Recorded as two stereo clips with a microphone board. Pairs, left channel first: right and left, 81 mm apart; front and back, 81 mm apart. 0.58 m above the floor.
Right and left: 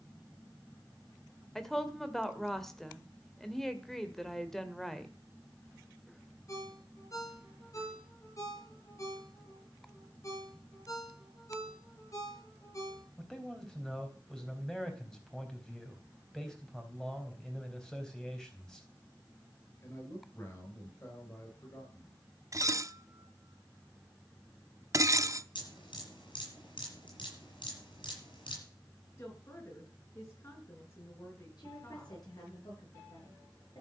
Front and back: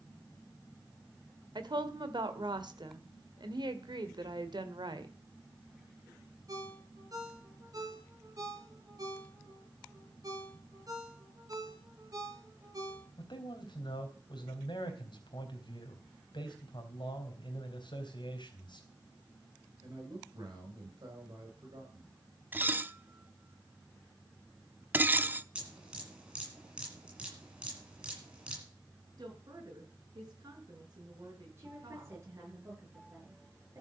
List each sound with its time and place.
1.6 s a woman speaking: 175° right, 1.8 m
6.5 s a ringtone: 140° right, 5 m
13.2 s a man speaking: 5° right, 3.5 m
19.8 s a man speaking: 150° right, 9 m
22.5 s dishes clattering: 120° left, 0.6 m
25.6 s dripping: 105° right, 8 m
29.2 s a woman speaking: 145° right, 8 m
31.6 s a woman speaking: 120° right, 9 m